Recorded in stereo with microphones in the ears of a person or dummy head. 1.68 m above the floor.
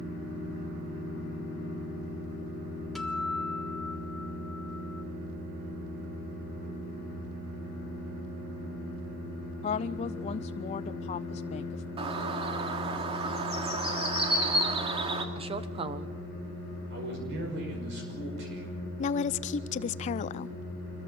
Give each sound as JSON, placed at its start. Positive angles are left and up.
{"t": 3.0, "sound": "a guitar", "side_deg": 0, "distance_m": 1.3}
{"t": 9.6, "sound": "a woman speaking", "side_deg": 40, "distance_m": 0.6}
{"t": 12.0, "sound": "a bird", "side_deg": -35, "distance_m": 2.0}
{"t": 15.3, "sound": "a woman speaking", "side_deg": -35, "distance_m": 1.1}
{"t": 16.9, "sound": "a man speaking", "side_deg": -70, "distance_m": 6.0}
{"t": 19.0, "sound": "a woman speaking", "side_deg": 45, "distance_m": 0.6}